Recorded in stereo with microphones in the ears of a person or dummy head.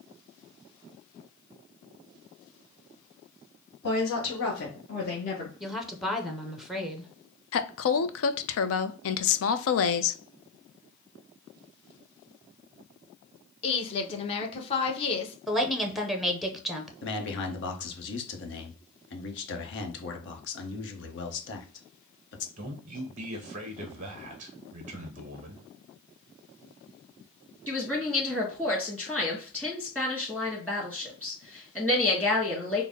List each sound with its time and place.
3.8 s a woman speaking: 75° left (ahead or behind), 1.4 m; by 5.5 s 35° left (ahead or behind), 1.0 m
5.6 s a woman speaking: centre (ahead or behind), 0.6 m
7.5 s a woman speaking: 65° left (ahead or behind), 0.6 m
13.6 s a woman speaking: 30° left (ahead or behind), 1.0 m
15.5 s a woman speaking: centre (ahead or behind), 0.7 m
17.0 s a man speaking: 55° left (ahead or behind), 1.0 m
22.6 s a man speaking: 40° right (ahead or behind), 0.7 m
27.7 s a woman speaking: 10° left (ahead or behind), 1.8 m